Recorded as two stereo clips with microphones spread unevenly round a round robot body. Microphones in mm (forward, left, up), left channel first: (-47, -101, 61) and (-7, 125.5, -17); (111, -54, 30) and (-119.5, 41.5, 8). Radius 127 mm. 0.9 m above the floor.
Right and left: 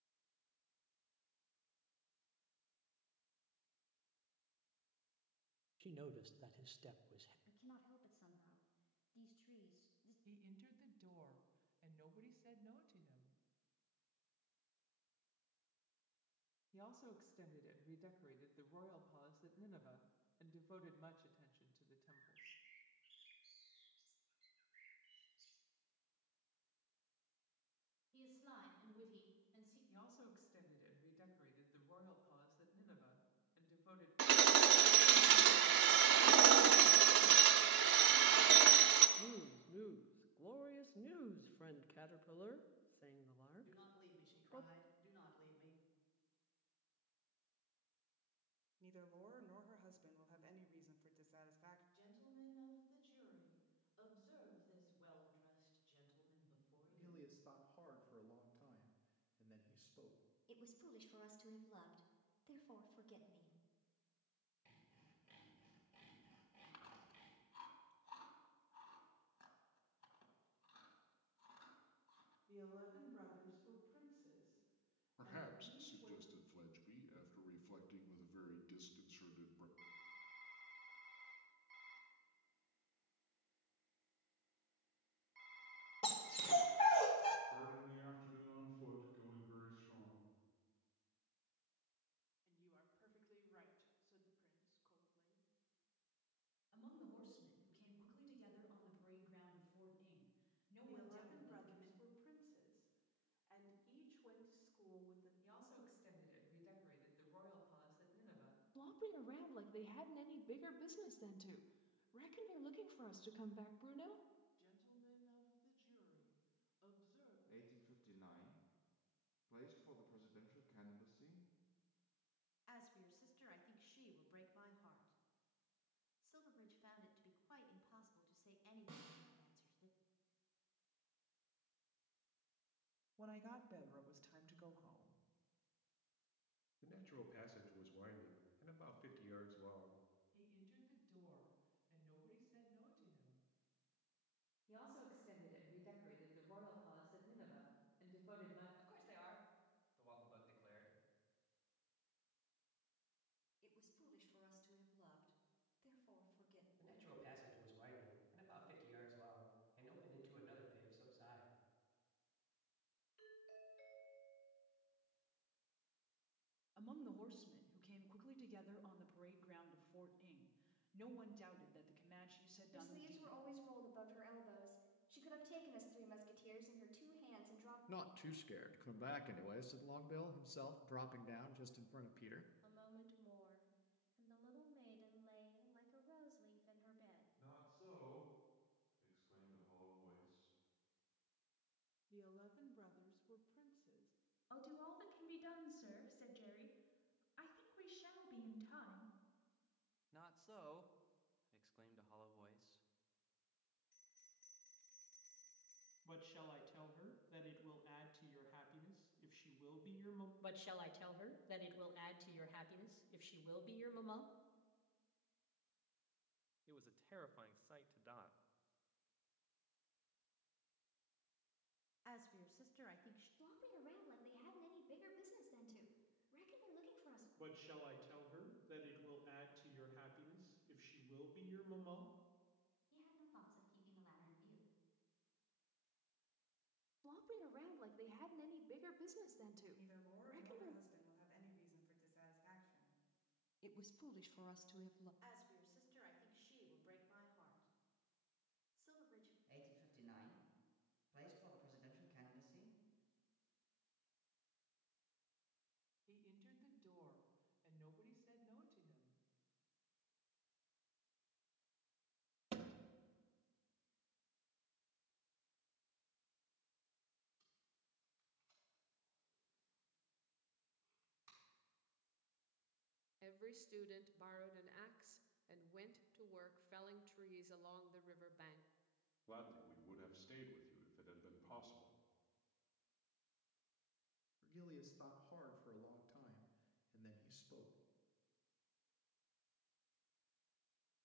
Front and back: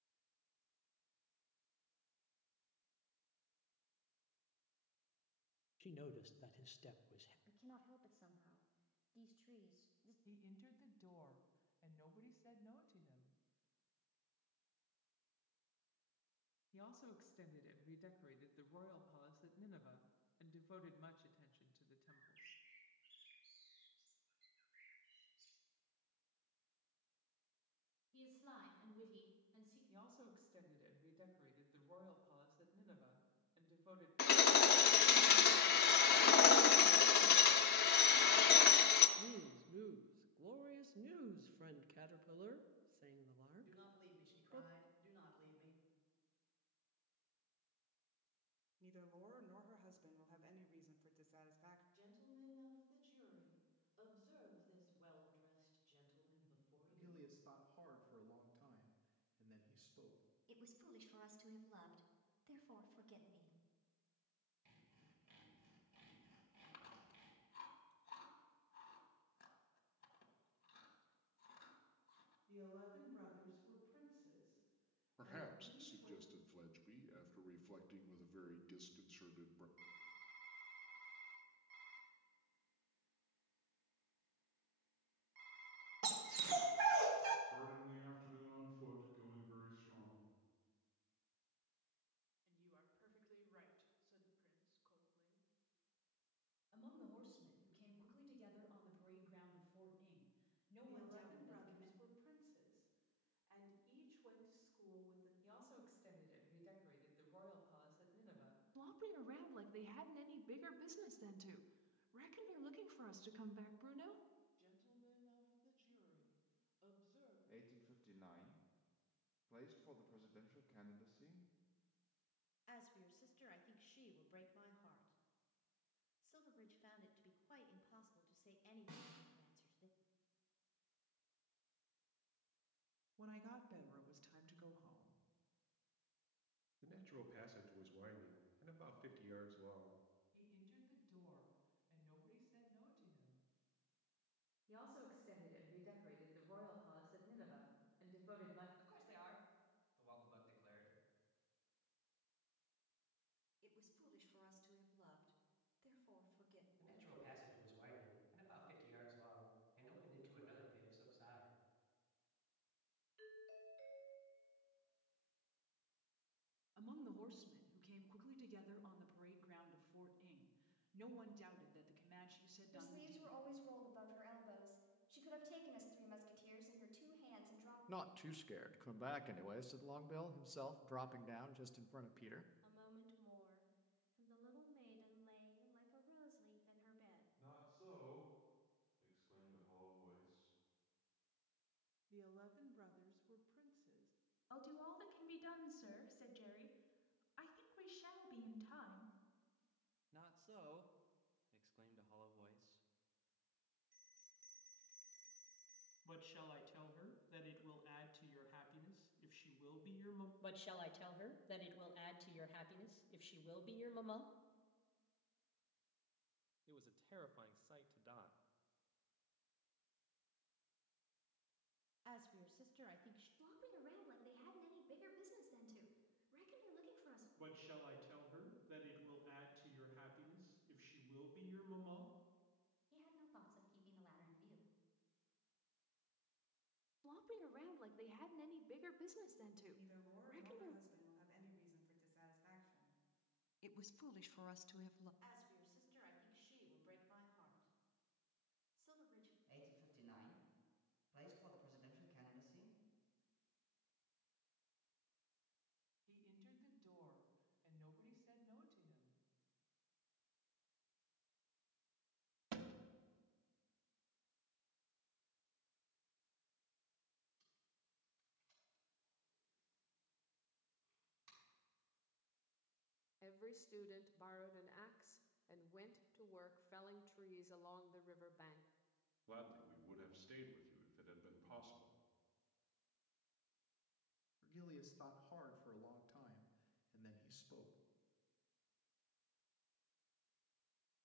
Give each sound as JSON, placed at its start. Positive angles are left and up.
{"t": 5.8, "sound": "a man speaking", "azimuth_deg": 40, "distance_m": 0.6}
{"t": 7.5, "sound": "a woman speaking", "azimuth_deg": -120, "distance_m": 0.9}
{"t": 10.2, "sound": "a woman speaking", "azimuth_deg": 60, "distance_m": 0.8}
{"t": 16.7, "sound": "a woman speaking", "azimuth_deg": -10, "distance_m": 0.6}
{"t": 22.1, "sound": "a bird", "azimuth_deg": 155, "distance_m": 1.5}
{"t": 28.1, "sound": "a woman speaking", "azimuth_deg": -165, "distance_m": 4.0}
{"t": 29.9, "sound": "a woman speaking", "azimuth_deg": -135, "distance_m": 2.0}
{"t": 34.2, "sound": "hammering", "azimuth_deg": 25, "distance_m": 0.6}
{"t": 39.2, "sound": "a woman speaking", "azimuth_deg": 155, "distance_m": 0.6}
{"t": 43.6, "sound": "a man speaking", "azimuth_deg": -150, "distance_m": 3.0}
{"t": 48.8, "sound": "a woman speaking", "azimuth_deg": 105, "distance_m": 1.0}
{"t": 51.9, "sound": "a woman speaking", "azimuth_deg": -140, "distance_m": 4.0}
{"t": 56.9, "sound": "a man speaking", "azimuth_deg": 165, "distance_m": 1.3}
{"t": 60.5, "sound": "a woman speaking", "azimuth_deg": 180, "distance_m": 1.8}
{"t": 64.7, "sound": "sawing", "azimuth_deg": 175, "distance_m": 3.0}
{"t": 66.6, "sound": "chewing", "azimuth_deg": -75, "distance_m": 1.3}
{"t": 72.5, "sound": "a woman speaking", "azimuth_deg": 155, "distance_m": 3.5}
{"t": 75.2, "sound": "a man speaking", "azimuth_deg": -110, "distance_m": 1.3}
{"t": 79.8, "sound": "typing on a keyboard", "azimuth_deg": 175, "distance_m": 2.5}
{"t": 86.0, "sound": "a dog barking", "azimuth_deg": -165, "distance_m": 1.5}
{"t": 87.5, "sound": "a man speaking", "azimuth_deg": -155, "distance_m": 3.0}
{"t": 92.5, "sound": "a woman speaking", "azimuth_deg": 175, "distance_m": 2.5}
{"t": 96.7, "sound": "a woman speaking", "azimuth_deg": -135, "distance_m": 4.0}
{"t": 100.9, "sound": "a woman speaking", "azimuth_deg": 170, "distance_m": 3.5}
{"t": 105.4, "sound": "a woman speaking", "azimuth_deg": -135, "distance_m": 4.0}
{"t": 108.8, "sound": "a woman speaking", "azimuth_deg": -175, "distance_m": 1.0}
{"t": 114.6, "sound": "a woman speaking", "azimuth_deg": -145, "distance_m": 2.5}
{"t": 117.5, "sound": "a man speaking", "azimuth_deg": -115, "distance_m": 1.1}
{"t": 122.7, "sound": "a woman speaking", "azimuth_deg": -80, "distance_m": 1.4}
{"t": 128.9, "sound": "a snare drum", "azimuth_deg": 145, "distance_m": 3.5}
{"t": 133.2, "sound": "a woman speaking", "azimuth_deg": 150, "distance_m": 1.3}
{"t": 136.8, "sound": "a man speaking", "azimuth_deg": -155, "distance_m": 1.1}
{"t": 140.3, "sound": "a woman speaking", "azimuth_deg": 135, "distance_m": 4.5}
{"t": 144.7, "sound": "a woman speaking", "azimuth_deg": -165, "distance_m": 2.5}
{"t": 148.8, "sound": "a man speaking", "azimuth_deg": 175, "distance_m": 4.5}
{"t": 153.6, "sound": "a woman speaking", "azimuth_deg": -165, "distance_m": 2.5}
{"t": 156.8, "sound": "a man speaking", "azimuth_deg": 150, "distance_m": 5.0}
{"t": 163.2, "sound": "a doorbell", "azimuth_deg": -160, "distance_m": 2.5}
{"t": 166.8, "sound": "a woman speaking", "azimuth_deg": 165, "distance_m": 1.6}
{"t": 172.7, "sound": "a woman speaking", "azimuth_deg": 160, "distance_m": 3.0}
{"t": 177.9, "sound": "a man speaking", "azimuth_deg": -125, "distance_m": 0.6}
{"t": 182.6, "sound": "a woman speaking", "azimuth_deg": 150, "distance_m": 1.7}
{"t": 187.4, "sound": "a man speaking", "azimuth_deg": -140, "distance_m": 3.0}
{"t": 192.1, "sound": "a woman speaking", "azimuth_deg": 180, "distance_m": 0.9}
{"t": 194.5, "sound": "a woman speaking", "azimuth_deg": -50, "distance_m": 1.3}
{"t": 200.1, "sound": "a man speaking", "azimuth_deg": 135, "distance_m": 0.7}
{"t": 203.9, "sound": "a bell", "azimuth_deg": -155, "distance_m": 3.0}
{"t": 206.1, "sound": "a woman speaking", "azimuth_deg": -15, "distance_m": 1.4}
{"t": 210.4, "sound": "a woman speaking", "azimuth_deg": -90, "distance_m": 0.9}
{"t": 216.7, "sound": "a man speaking", "azimuth_deg": 115, "distance_m": 0.5}
{"t": 222.1, "sound": "a woman speaking", "azimuth_deg": 150, "distance_m": 0.7}
{"t": 223.4, "sound": "a woman speaking", "azimuth_deg": -165, "distance_m": 1.5}
{"t": 227.4, "sound": "a woman speaking", "azimuth_deg": 140, "distance_m": 1.6}
{"t": 232.9, "sound": "a woman speaking", "azimuth_deg": -115, "distance_m": 2.0}
{"t": 237.0, "sound": "a woman speaking", "azimuth_deg": 80, "distance_m": 0.9}
{"t": 239.8, "sound": "a woman speaking", "azimuth_deg": -155, "distance_m": 3.0}
{"t": 243.6, "sound": "a woman speaking", "azimuth_deg": -20, "distance_m": 0.6}
{"t": 245.2, "sound": "a woman speaking", "azimuth_deg": 155, "distance_m": 3.0}
{"t": 249.5, "sound": "a man speaking", "azimuth_deg": 130, "distance_m": 3.5}
{"t": 256.1, "sound": "a woman speaking", "azimuth_deg": 160, "distance_m": 2.0}
{"t": 262.5, "sound": "a thud", "azimuth_deg": 150, "distance_m": 0.8}
{"t": 267.4, "sound": "tape being pulled", "azimuth_deg": 160, "distance_m": 5.5}
{"t": 273.2, "sound": "a woman speaking", "azimuth_deg": 60, "distance_m": 0.6}
{"t": 279.3, "sound": "a man speaking", "azimuth_deg": 180, "distance_m": 1.9}
{"t": 284.4, "sound": "a man speaking", "azimuth_deg": -55, "distance_m": 1.1}